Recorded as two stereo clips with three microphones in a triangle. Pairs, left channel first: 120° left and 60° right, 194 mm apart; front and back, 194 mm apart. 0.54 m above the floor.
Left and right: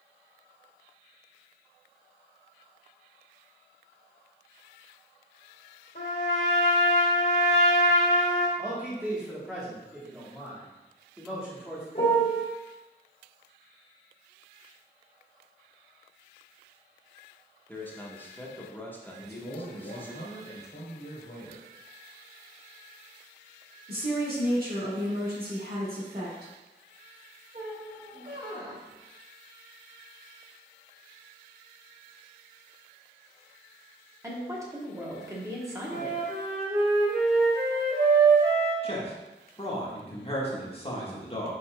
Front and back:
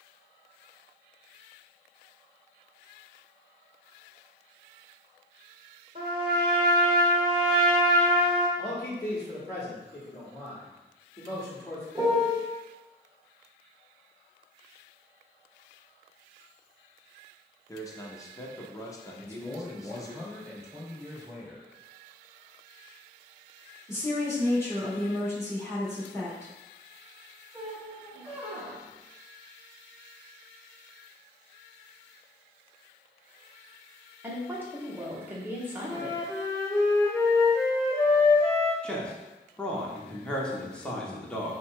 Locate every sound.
6.0 s a trumpet: 125° left, 1.7 m
8.6 s a man speaking: 25° left, 1.2 m
11.9 s a piano: 115° left, 1.3 m
17.7 s a man speaking: 55° left, 0.7 m
19.2 s a man speaking: 110° left, 1.7 m
23.9 s a woman speaking: 70° right, 1.5 m
27.5 s a squeak: 100° right, 1.2 m
34.2 s a woman speaking: 115° right, 1.0 m
35.9 s a flute: 70° right, 1.9 m
38.8 s a man speaking: 85° left, 0.9 m